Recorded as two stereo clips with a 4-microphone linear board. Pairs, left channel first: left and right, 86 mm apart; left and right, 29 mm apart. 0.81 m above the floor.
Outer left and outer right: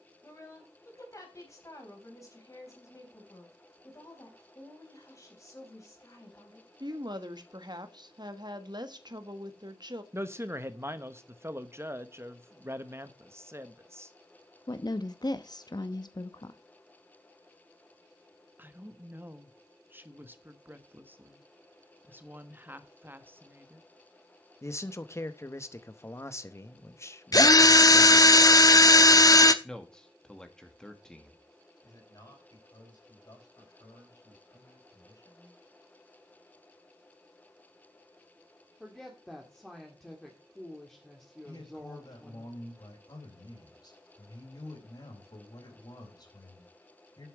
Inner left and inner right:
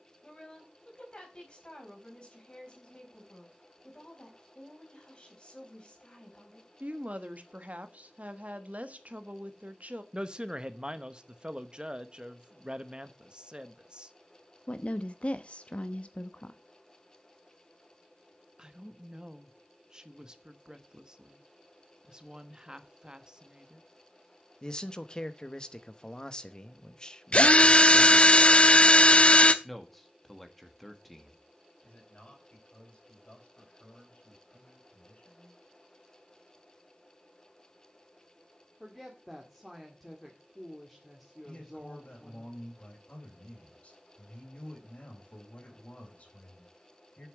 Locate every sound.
0.2 s a woman speaking: 35° left (ahead or behind), 4 m
6.8 s a woman speaking: 55° right (ahead or behind), 1.2 m
10.1 s a man speaking: 30° right (ahead or behind), 1.0 m
14.7 s a woman speaking: 50° left (ahead or behind), 0.9 m
18.6 s a woman speaking: 25° right (ahead or behind), 1.1 m
24.6 s a man speaking: 35° left (ahead or behind), 0.9 m
27.3 s a drill: 45° left (ahead or behind), 0.8 m
29.6 s a man speaking: 10° left (ahead or behind), 1.7 m
31.8 s a man speaking: 45° left (ahead or behind), 5.5 m
38.8 s a woman speaking: 5° left (ahead or behind), 1.7 m
41.5 s a man speaking: 55° left (ahead or behind), 3.5 m